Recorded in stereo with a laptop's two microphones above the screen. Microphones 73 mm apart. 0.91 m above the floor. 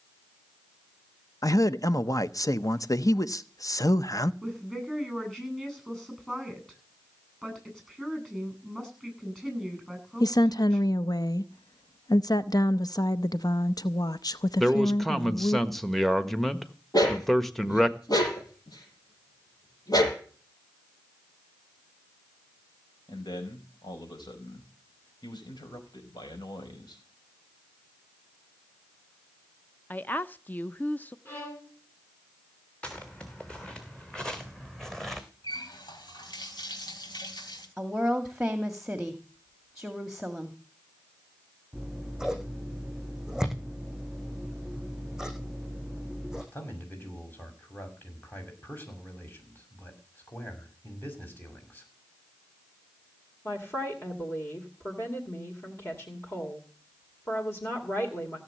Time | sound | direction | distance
1.4 | a man speaking | 50° left (ahead or behind) | 0.7 m
4.4 | a woman speaking | 5° left (ahead or behind) | 10 m
10.2 | a woman speaking | 60° left (ahead or behind) | 0.7 m
14.6 | a man speaking | centre (ahead or behind) | 1.4 m
16.9 | a dog barking | 60° left (ahead or behind) | 6 m
23.1 | a man speaking | 85° left | 4.5 m
29.9 | a woman speaking | 25° left (ahead or behind) | 0.7 m
31.2 | a violin | 25° left (ahead or behind) | 9 m
32.8 | footsteps | 15° left (ahead or behind) | 3.5 m
35.4 | a running tap | 75° left (ahead or behind) | 3.5 m
37.8 | a woman speaking | 5° right (ahead or behind) | 1.8 m
41.7 | scissors | 5° right (ahead or behind) | 9.5 m
46.5 | a man speaking | 25° left (ahead or behind) | 6.5 m
53.5 | a woman speaking | 40° left (ahead or behind) | 2.5 m